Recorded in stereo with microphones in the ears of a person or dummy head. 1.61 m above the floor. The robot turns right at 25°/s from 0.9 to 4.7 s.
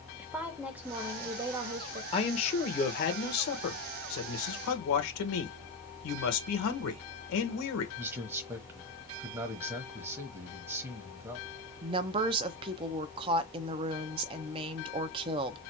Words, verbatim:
Five next morning we wait on his trip. "I am sure you have had no supper," said Missus Pugwash to me. "You must be hungry and weary." Mister Inspector could not exactly say that he had seen them go. Numbers of people were caught in the ruins and maimed or killed.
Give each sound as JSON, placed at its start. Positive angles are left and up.
{"t": 0.2, "sound": "a woman speaking", "side_deg": -15, "distance_m": 1.3}
{"t": 2.1, "sound": "a man speaking", "azimuth_deg": 30, "distance_m": 1.6}
{"t": 8.0, "sound": "a man speaking", "side_deg": -15, "distance_m": 1.2}
{"t": 11.8, "sound": "a woman speaking", "side_deg": -35, "distance_m": 0.8}